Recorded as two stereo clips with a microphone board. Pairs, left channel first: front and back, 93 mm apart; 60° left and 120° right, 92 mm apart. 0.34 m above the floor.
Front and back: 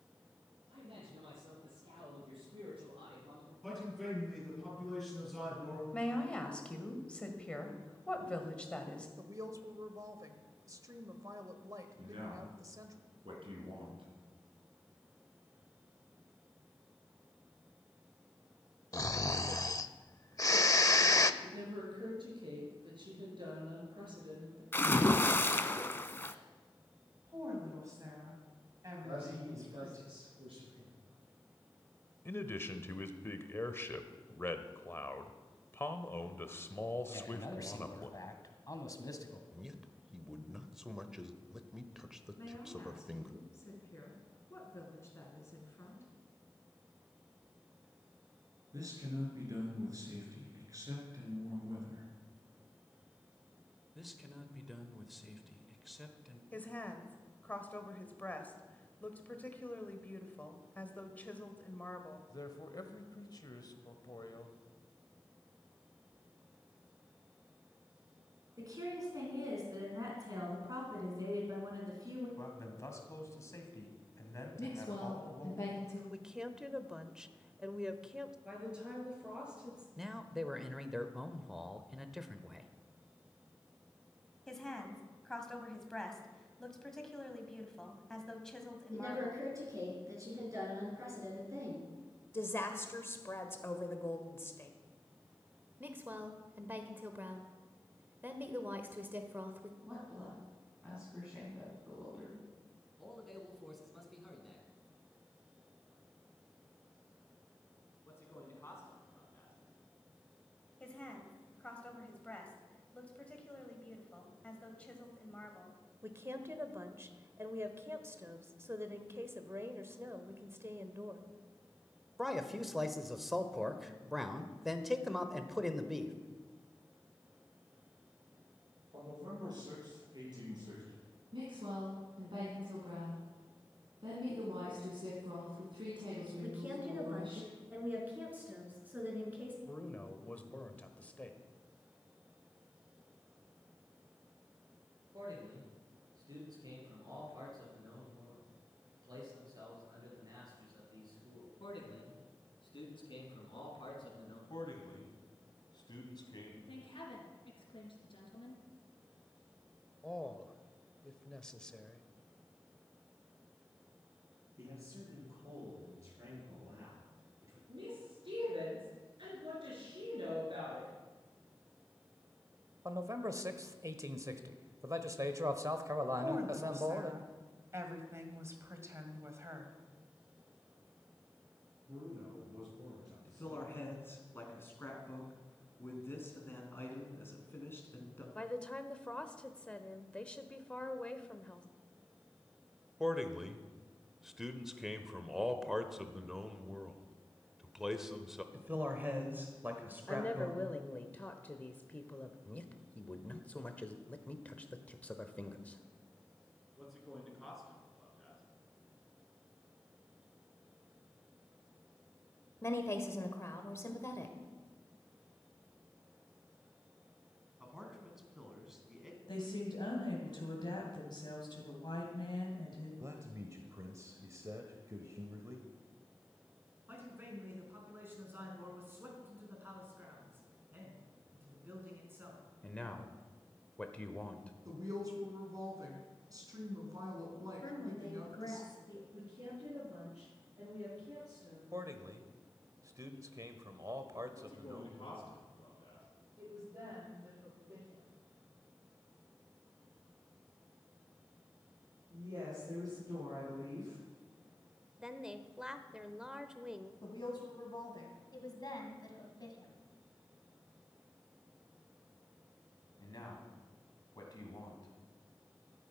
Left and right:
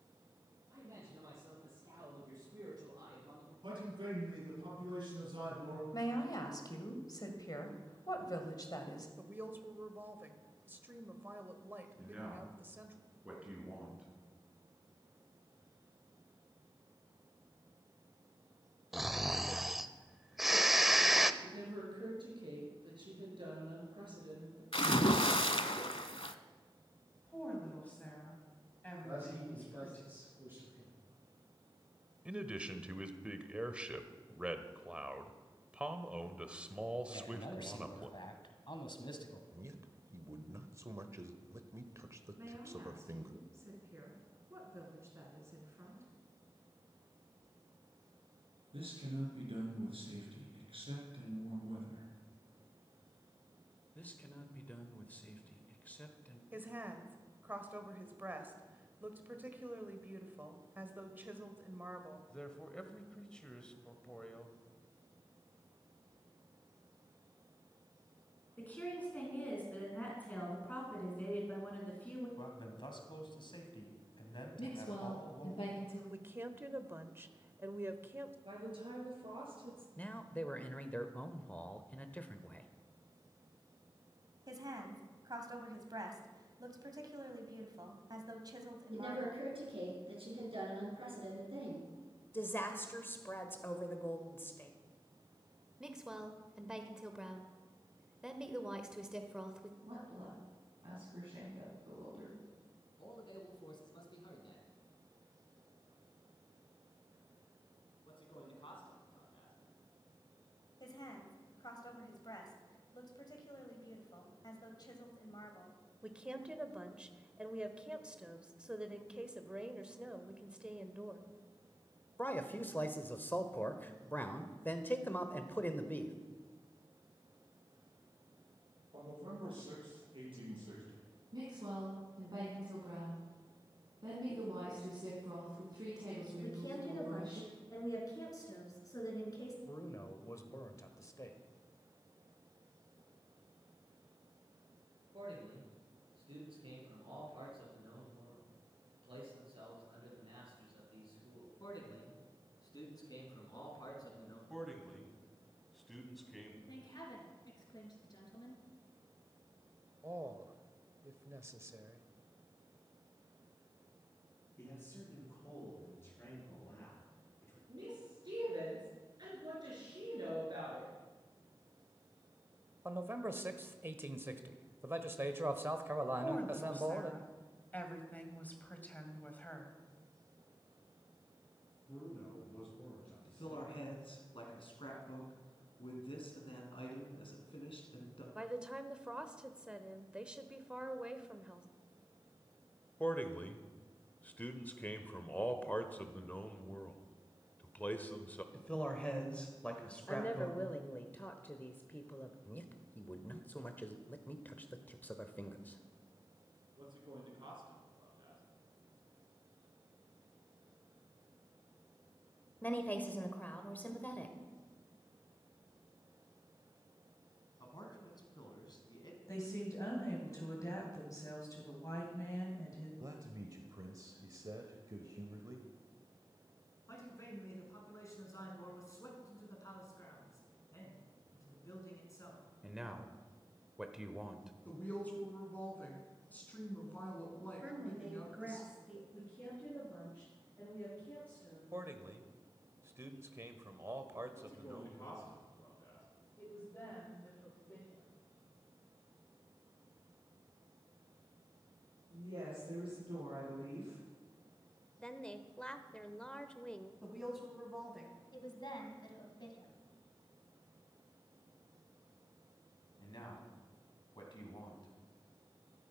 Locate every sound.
0.7 s a man speaking: straight behind, 9 m; by 3.5 s 165° right, 11 m
3.6 s a man speaking: 90° right, 8 m
5.9 s a woman speaking: 75° left, 2.0 m
9.2 s a woman speaking: 175° right, 1.3 m
12.0 s a man speaking: 165° left, 4.5 m
18.9 s snoring: 35° right, 0.6 m
21.4 s a woman speaking: 150° right, 6 m
24.7 s a splash: 65° left, 0.8 m
27.2 s a woman speaking: 130° left, 2.5 m
29.0 s a man speaking: straight behind, 8.5 m
32.2 s a man speaking: 50° right, 1.1 m
37.1 s a man speaking: 45° left, 1.8 m
39.5 s a man speaking: 100° right, 1.0 m
42.4 s a woman speaking: 60° right, 3.5 m
48.7 s a man speaking: 130° right, 5 m
54.0 s a man speaking: 95° left, 1.4 m
56.5 s a woman speaking: 60° right, 1.6 m
62.3 s a man speaking: 15° right, 1.4 m
68.6 s a woman speaking: 130° left, 4 m
72.4 s a man speaking: 50° left, 2.5 m
74.6 s a woman speaking: 55° left, 4.5 m
76.1 s a woman speaking: 110° right, 0.9 m
78.5 s a woman speaking: 100° right, 5 m
80.0 s a man speaking: 100° left, 1.0 m
84.5 s a woman speaking: 85° right, 2 m
88.9 s a woman speaking: 125° right, 5.5 m
92.3 s a woman speaking: 25° left, 1.5 m
95.8 s a woman speaking: 170° left, 1.1 m
99.8 s a woman speaking: 105° right, 4 m
103.0 s a man speaking: 90° left, 3 m
108.0 s a man speaking: 60° left, 4 m
110.8 s a woman speaking: 70° left, 2 m
116.0 s a woman speaking: 175° left, 1.2 m
122.2 s a man speaking: 95° left, 1.1 m
128.9 s a man speaking: 140° right, 8.5 m
131.3 s a woman speaking: 160° right, 4 m
136.4 s a woman speaking: 110° left, 5 m
139.7 s a man speaking: 60° left, 1.4 m
145.1 s a man speaking: 135° right, 6.5 m
151.6 s a man speaking: 20° left, 4.5 m
154.5 s a man speaking: 30° right, 3 m
156.7 s a woman speaking: 20° left, 4.5 m
160.0 s a man speaking: 80° right, 1.0 m
164.6 s a man speaking: 125° left, 8 m
167.7 s a woman speaking: 155° right, 4.5 m
172.8 s a man speaking: 165° right, 1.1 m
176.1 s a woman speaking: 130° left, 2.0 m
181.9 s a man speaking: 135° left, 5 m
183.2 s a man speaking: 65° left, 3.5 m
188.3 s a woman speaking: 60° right, 0.8 m
193.0 s a man speaking: 100° left, 1.1 m
198.5 s a man speaking: 125° left, 1.6 m
200.1 s a woman speaking: 35° left, 0.9 m
202.4 s a man speaking: 40° left, 1.2 m
206.8 s a man speaking: 90° right, 5 m
212.6 s a woman speaking: 10° left, 1.6 m
217.6 s a man speaking: 95° left, 3 m
219.3 s a woman speaking: 15° left, 2.5 m
223.0 s a man speaking: 145° right, 1.2 m
226.9 s a man speaking: 115° left, 4.5 m
232.6 s a man speaking: 45° right, 1.0 m
234.7 s a woman speaking: 130° left, 4.5 m
237.6 s a woman speaking: 40° right, 4 m
239.1 s a woman speaking: 130° left, 6.5 m
241.7 s a man speaking: 160° right, 1.2 m
244.3 s a man speaking: 15° left, 4.5 m
246.4 s a woman speaking: 120° left, 8 m
252.1 s a woman speaking: 135° right, 7 m
255.0 s a woman speaking: 115° left, 0.8 m
257.0 s a woman speaking: 35° right, 2 m
258.3 s a woman speaking: 35° left, 2.5 m
263.0 s a man speaking: 35° left, 3 m